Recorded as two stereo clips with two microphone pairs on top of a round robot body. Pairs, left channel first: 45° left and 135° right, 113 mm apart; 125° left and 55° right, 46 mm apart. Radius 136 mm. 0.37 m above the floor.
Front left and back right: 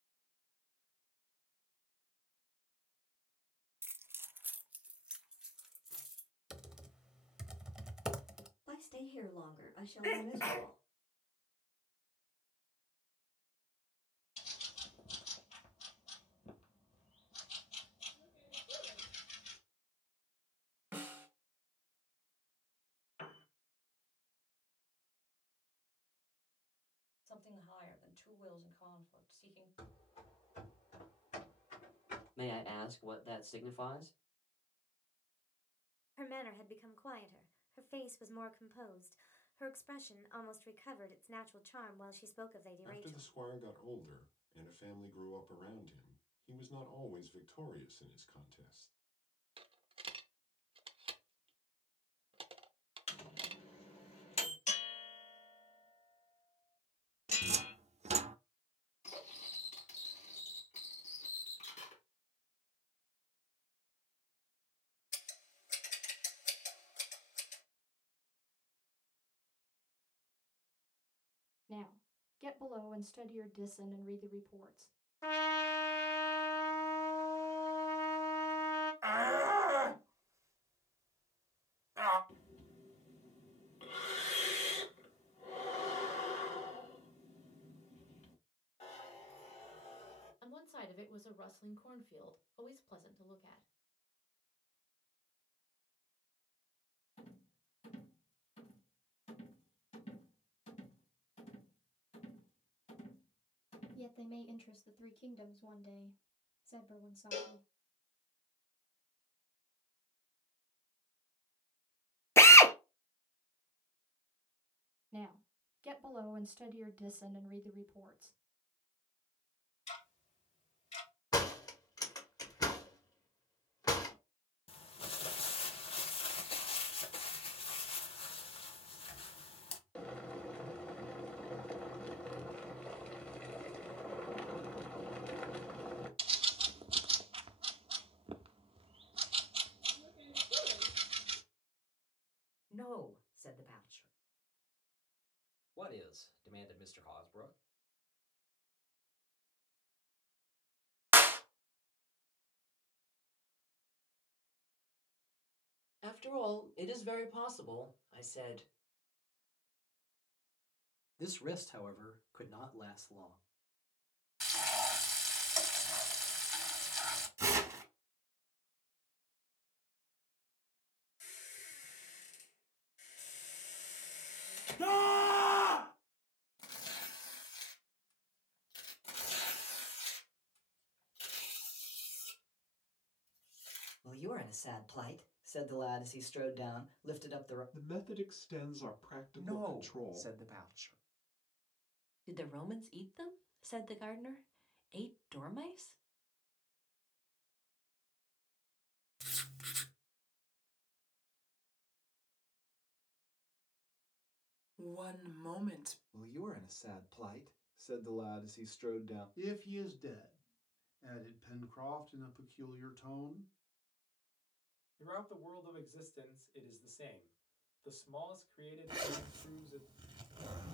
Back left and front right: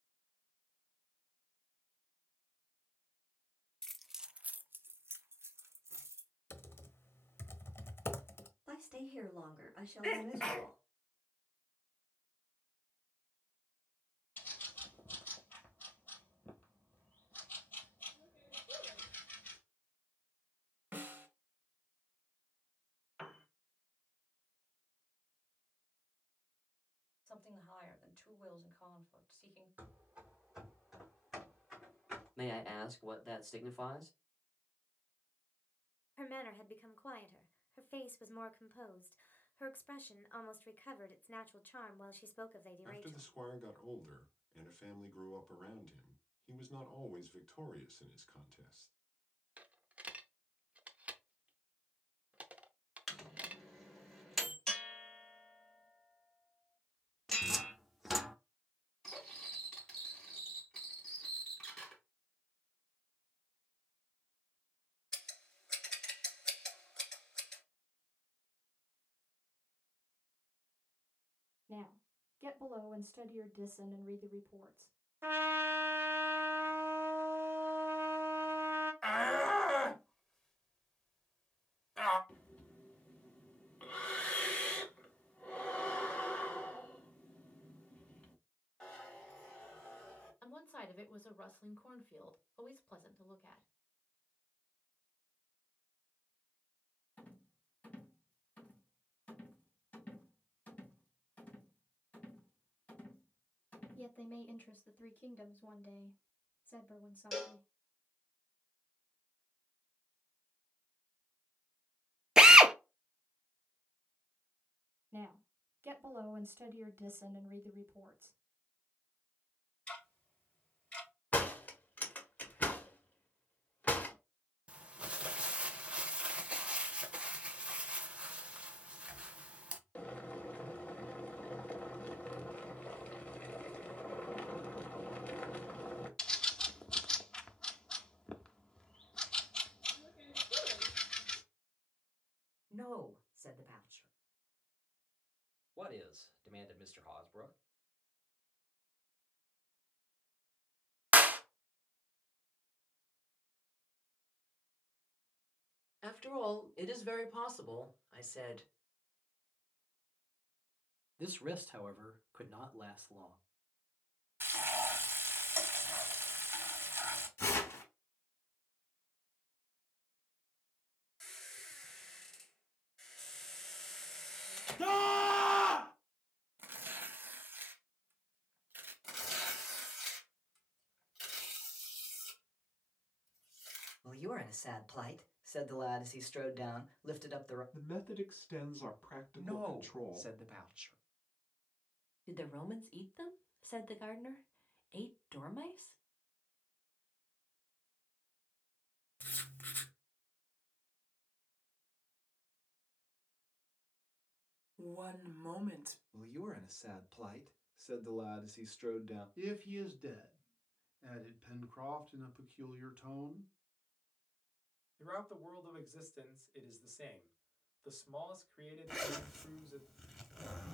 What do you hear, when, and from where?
3.8 s keys jangling: 175° left, 0.5 m; by 6.3 s 45° right, 1.2 m
6.5 s typing on a keyboard: 140° left, 0.8 m
8.7 s a woman speaking: 30° left, 2.5 m
10.0 s a sneeze: 75° left, 1.3 m
14.4 s a bird: 70° left, 1.9 m
20.9 s a snare drum: 70° right, 1.3 m
23.2 s a piano: 35° left, 1.0 m
27.3 s a woman speaking: 60° left, 3 m
29.8 s running footsteps: straight ahead, 1.3 m; by 32.3 s 50° left, 3 m
32.4 s a man speaking: 45° left, 2.5 m
36.2 s a woman speaking: 105° left, 1.1 m
42.8 s a man speaking: 50° left, 2 m
49.6 s a dropped coin: 110° right, 0.6 m
53.1 s a microwave: 35° left, 1.8 m
54.7 s a bell: 45° left, 2.5 m
57.3 s a cupboard door: 145° right, 0.5 m
59.0 s cutlery clinking: 50° left, 3 m
65.1 s scissors: 50° left, 1.2 m
71.7 s a woman speaking: 50° right, 1.1 m
75.2 s a trumpet: 15° right, 1.2 m
79.0 s a shout: 165° right, 1.3 m
82.3 s breathing: 60° left, 1.6 m
88.8 s a zipper: 55° left, 2.5 m
90.4 s a woman speaking: 65° left, 2 m
97.2 s a rattle: 65° left, 3 m
104.0 s a woman speaking: 75° left, 3 m
107.3 s a cowbell: 40° left, 1.7 m
112.4 s a drill: 15° left, 0.8 m
115.1 s a woman speaking: 60° right, 1.3 m
119.9 s ticking: 60° left, 3.5 m
121.3 s a door slam: 90° left, 1.3 m
124.7 s crumpling: 10° left, 0.7 m
129.9 s boiling: 115° left, 1.3 m
136.2 s a bird: 165° right, 0.6 m
142.7 s a woman speaking: 25° right, 1.6 m
145.8 s a man speaking: 10° left, 1.8 m
151.1 s a clap: 75° right, 0.9 m
156.0 s a woman speaking: 60° left, 2 m
161.2 s a man speaking: 5° right, 1.3 m
164.4 s frying: 45° right, 1.9 m
167.4 s tearing paper: 160° left, 0.6 m
171.2 s a squeak: 45° left, 0.6 m
174.8 s a scream: 85° left, 1.0 m
176.6 s tearing paper: 10° right, 0.6 m
179.0 s tearing paper: 35° left, 3 m
184.0 s a man speaking: 55° left, 2 m
187.7 s a man speaking: 70° left, 3 m
189.4 s a woman speaking: 110° right, 1.1 m
192.3 s a woman speaking: 125° left, 1.0 m
199.2 s writing: 135° left, 1.0 m
204.8 s a woman speaking: 45° right, 1.3 m
206.1 s a man speaking: 25° left, 1.8 m
209.4 s a man speaking: 5° left, 1.7 m
215.0 s a man speaking: 40° left, 2 m
218.9 s a zipper: 150° right, 1.1 m